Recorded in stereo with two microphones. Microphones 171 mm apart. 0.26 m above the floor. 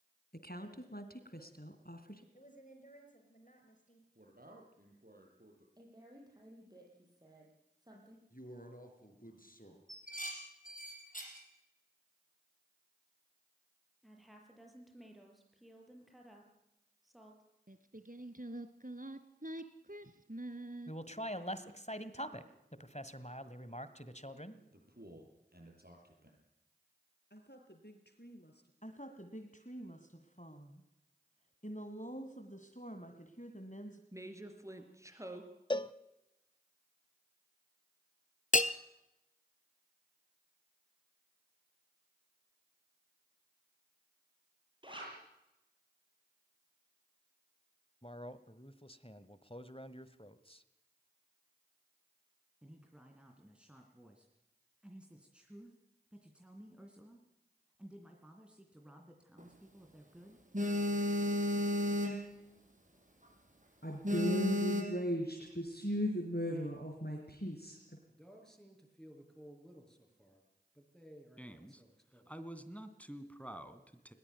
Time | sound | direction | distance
0.3 | a woman speaking | 65° left (ahead or behind) | 3 m
2.3 | a woman speaking | 50° left (ahead or behind) | 5.5 m
4.2 | a man speaking | 60° right (ahead or behind) | 7 m
5.8 | a woman speaking | 25° right (ahead or behind) | 10 m
8.3 | a man speaking | 55° left (ahead or behind) | 5 m
9.9 | dishes clattering | 50° left (ahead or behind) | 6 m
14.0 | a woman speaking | centre (ahead or behind) | 6 m
17.7 | singing | 55° right (ahead or behind) | 1.5 m
20.9 | a man speaking | 40° left (ahead or behind) | 1.7 m
24.7 | a man speaking | 65° right (ahead or behind) | 7.5 m
27.3 | a woman speaking | 75° left (ahead or behind) | 4.5 m
28.8 | a woman speaking | 50° left (ahead or behind) | 1.8 m
34.1 | a woman speaking | 15° right (ahead or behind) | 3.5 m
35.7 | a cowbell | 25° left (ahead or behind) | 0.7 m
38.5 | a bell | 45° left (ahead or behind) | 0.9 m
44.8 | a zipper | 30° right (ahead or behind) | 8 m
48.0 | a man speaking | 35° left (ahead or behind) | 1.1 m
52.6 | a man speaking | 5° right (ahead or behind) | 3 m
59.4 | a phone buzzing | 50° right (ahead or behind) | 5.5 m
63.8 | a woman speaking | 70° left (ahead or behind) | 4.5 m
68.1 | a man speaking | 5° left (ahead or behind) | 5.5 m
71.4 | a man speaking | 10° left (ahead or behind) | 2 m